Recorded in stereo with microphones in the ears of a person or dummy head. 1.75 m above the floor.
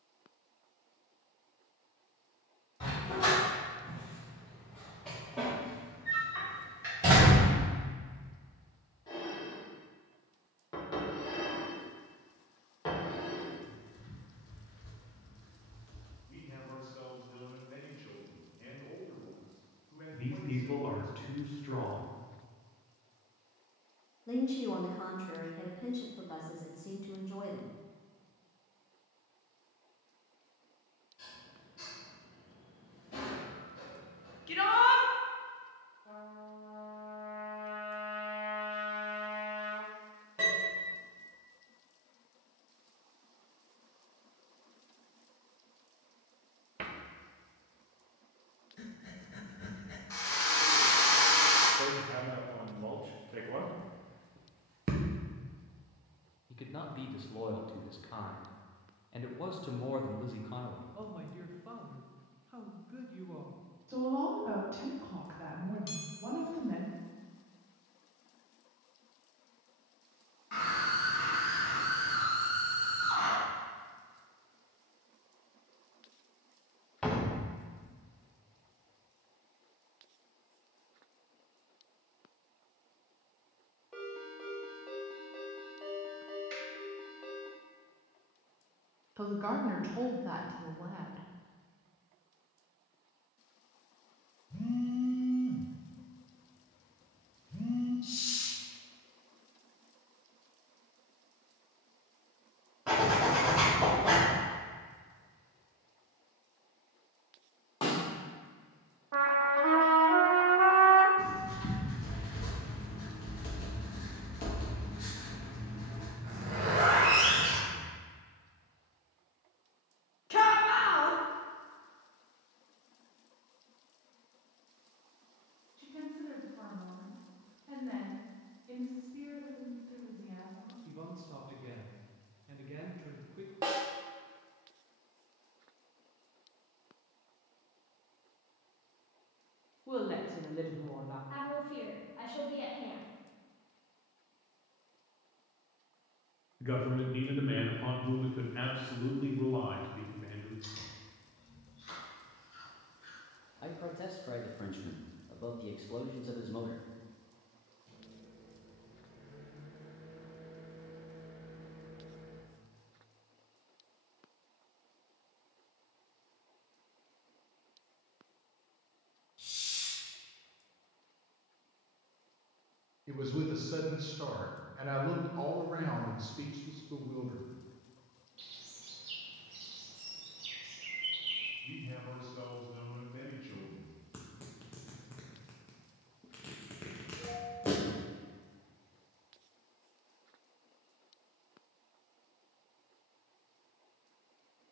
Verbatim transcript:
We have ourselves known many children and older ones who had These quite people similar are too situations. strong. Ling Chu, on the contrary, had a penchant for buses and seemed to enjoy them. Get off! So, have enough on mulch. Take one. He could not be disloyal to his kind, and it was to more than Lizzie Connolly. Oh, my dear father, how good you are. So along about ten o'clock that morning, one of the men so the gardener told that to the lad. Come out! She considered for a moment, and then, in the spirit of enthusiasm, Yvonne stopped again, and again turned quickly. We'll let in a little more light. Have no fear. I shall be at hand. The government needed a man upon whom it could absolutely rely to be commander. I protest, cried the Frenchman, above the explosions of his motor. It was with a sudden start, and I looked all around in speechless bewilderment. We have ourselves known many children.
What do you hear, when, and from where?
2.8 s a dog barking: 25° left (ahead or behind), 2.0 m; by 7.5 s 20° right (ahead or behind), 2.5 m
9.1 s dishes clattering: 20° left (ahead or behind), 1.3 m
13.6 s writing: 65° left (ahead or behind), 1.6 m
16.3 s a man speaking: 50° left (ahead or behind), 1.5 m
20.1 s a man speaking: 40° left (ahead or behind), 1.1 m
24.3 s a woman speaking: 20° left (ahead or behind), 0.7 m
31.2 s dishes clattering: 45° left (ahead or behind), 1.9 m
34.5 s a shout: 65° left (ahead or behind), 0.8 m
36.0 s a trumpet: 30° left (ahead or behind), 0.8 m
40.4 s a piano: 15° right (ahead or behind), 1.8 m
46.8 s a cupboard door: 45° right (ahead or behind), 0.5 m
48.8 s breathing: 55° left (ahead or behind), 0.6 m
50.1 s a drill: 15° left (ahead or behind), 0.8 m
51.8 s hammering: 45° right (ahead or behind), 0.7 m
56.5 s a man speaking: 25° left (ahead or behind), 0.5 m
61.0 s a man speaking: 10° right (ahead or behind), 0.6 m
63.9 s a woman speaking: 15° right (ahead or behind), 1.5 m
65.9 s a chime: 30° left (ahead or behind), 0.5 m
70.5 s a scream: 50° left (ahead or behind), 1.9 m
77.0 s a door slam: 5° left (ahead or behind), 0.5 m
83.9 s a ringtone: 5° left (ahead or behind), 0.8 m
86.5 s a finger snap: 65° right (ahead or behind), 1.9 m
89.2 s a woman speaking: 15° right (ahead or behind), 0.6 m
94.5 s a phone buzzing: 15° left (ahead or behind), 0.7 m
98.0 s a hiss: 70° left (ahead or behind), 0.5 m
102.9 s a zipper: 5° right (ahead or behind), 1.4 m
107.8 s a snare drum: 20° left (ahead or behind), 0.9 m
109.1 s a trumpet: 80° right, 0.6 m
111.2 s writing: 40° left (ahead or behind), 1.3 m
116.2 s a zipper: 40° right (ahead or behind), 0.9 m
120.3 s a shout: 55° left (ahead or behind), 0.9 m
125.8 s a woman speaking: 20° right (ahead or behind), 1.1 m
130.8 s a man speaking: 45° right (ahead or behind), 0.6 m
133.6 s a snare drum: 20° right (ahead or behind), 0.7 m
139.9 s a woman speaking: 10° left (ahead or behind), 0.7 m
141.3 s a woman speaking: 30° left (ahead or behind), 1.5 m
146.6 s a man speaking: 15° left (ahead or behind), 0.9 m
150.6 s chewing: 40° left (ahead or behind), 1.7 m
153.6 s a man speaking: 20° left (ahead or behind), 0.5 m
157.9 s a microwave: 55° right (ahead or behind), 1.7 m
169.4 s a hiss: 85° left, 0.8 m
173.1 s a man speaking: 20° right (ahead or behind), 0.8 m
178.4 s a bird: 30° right (ahead or behind), 0.6 m
181.6 s a man speaking: 30° left (ahead or behind), 1.1 m
184.1 s tearing paper: 10° left (ahead or behind), 0.6 m
187.1 s a ringtone: 45° left (ahead or behind), 1.9 m